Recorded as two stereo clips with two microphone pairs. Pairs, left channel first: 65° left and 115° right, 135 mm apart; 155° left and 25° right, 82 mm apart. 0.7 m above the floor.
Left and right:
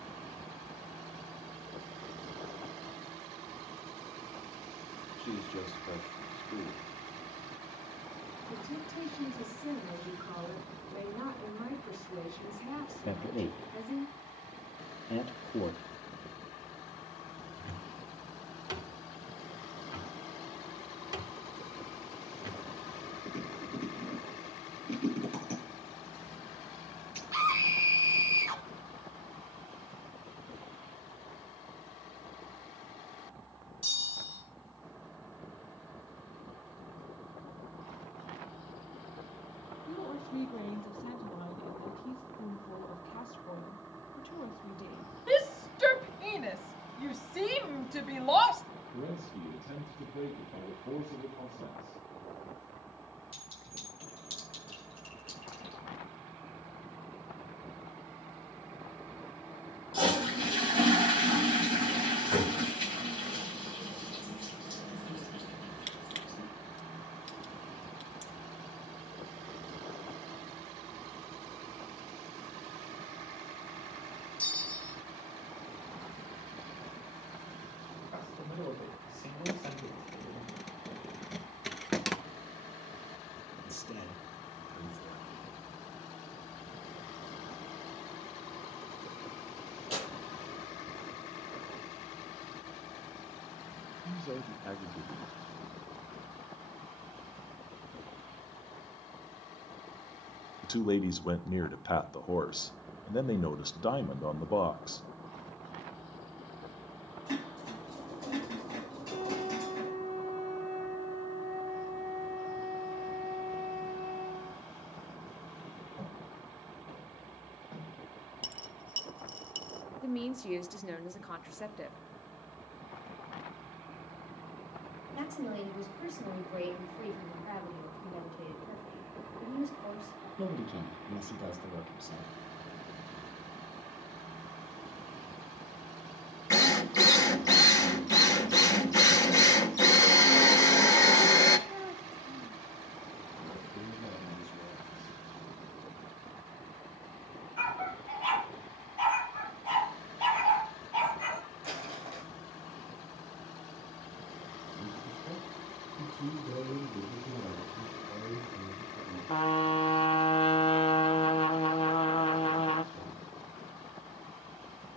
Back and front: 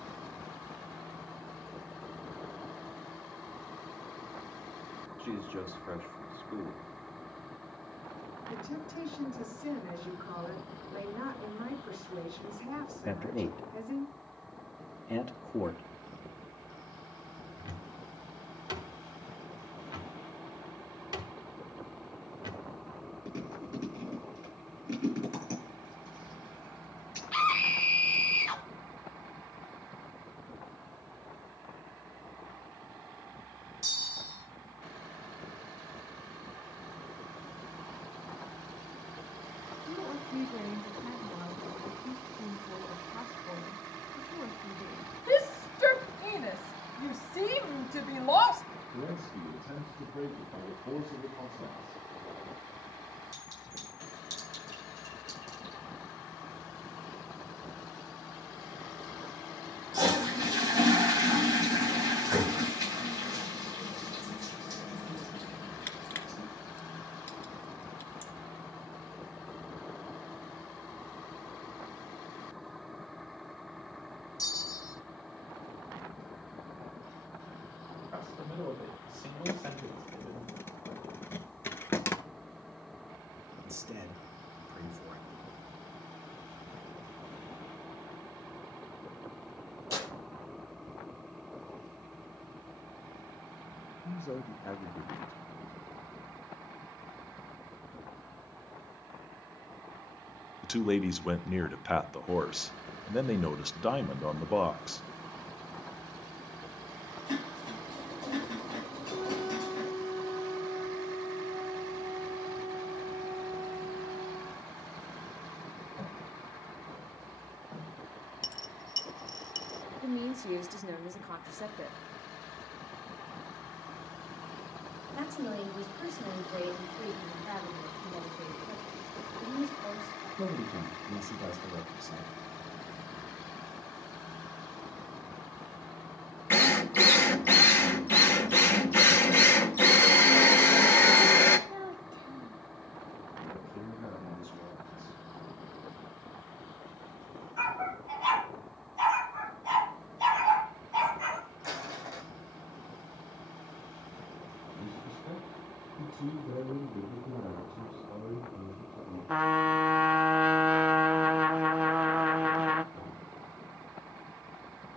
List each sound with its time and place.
5.2 s a man speaking: 35° left, 1.5 m
8.5 s a woman speaking: 55° right, 6.5 m
13.1 s a man speaking: 80° left, 0.8 m
17.6 s a cupboard door: 55° right, 0.9 m
23.2 s chewing: 70° right, 7 m
27.3 s a scream: 150° right, 0.9 m
33.8 s a bell: 75° right, 4.5 m
39.9 s a woman speaking: 35° left, 1.3 m
45.3 s a shout: 150° left, 0.6 m
48.9 s a man speaking: 85° right, 3.5 m
53.3 s a clink: 70° right, 7 m
59.9 s a toilet flushing: 65° right, 2.5 m
65.9 s crushing: 145° right, 1.8 m
74.4 s a bell: 135° left, 0.8 m
78.1 s a man speaking: 90° right, 3.5 m
79.5 s a thud: 150° left, 0.7 m
83.6 s a man speaking: 25° left, 1.4 m
89.9 s tearing paper: 70° right, 7.5 m
94.0 s a man speaking: 140° left, 0.5 m
100.6 s a man speaking: 55° left, 0.6 m
107.3 s dishes clattering: 60° right, 8 m
109.1 s a flute: 75° right, 7 m
116.0 s footsteps: 50° right, 4 m; by 117.9 s 70° right, 4.5 m
118.4 s a dropped coin: 165° right, 0.5 m
120.0 s a woman speaking: 30° right, 0.9 m
125.2 s a woman speaking: 80° right, 4 m
130.4 s a man speaking: 70° right, 2 m
136.5 s a drill: 110° left, 1.1 m
141.7 s a child speaking: 55° right, 0.9 m
143.4 s a man speaking: 85° right, 6 m
147.6 s a dog barking: 65° right, 6.5 m
151.6 s crumpling: 70° right, 8 m
154.7 s a man speaking: 45° right, 3 m
159.3 s a trumpet: 45° left, 0.5 m
162.9 s knocking: 70° right, 5 m